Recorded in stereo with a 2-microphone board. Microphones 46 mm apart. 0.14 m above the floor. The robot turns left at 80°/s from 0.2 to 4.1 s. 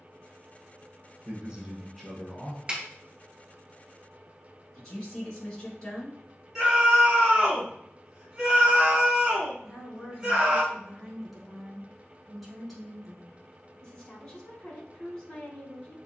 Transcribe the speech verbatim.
They visited each other often. Did you see this mischief done? No! No! Without a word, he stood behind the divan and turned to meet them. This establishes my credit, proves my amiability.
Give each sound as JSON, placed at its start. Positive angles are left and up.
{"t": 1.2, "sound": "a man speaking", "azimuth_deg": -135, "distance_m": 1.4}
{"t": 2.7, "sound": "a snare drum", "side_deg": -25, "distance_m": 1.6}
{"t": 4.7, "sound": "a woman speaking", "side_deg": 15, "distance_m": 1.9}
{"t": 6.5, "sound": "a scream", "side_deg": -15, "distance_m": 1.6}
{"t": 9.6, "sound": "a woman speaking", "side_deg": 0, "distance_m": 1.4}
{"t": 13.8, "sound": "a woman speaking", "side_deg": 15, "distance_m": 1.3}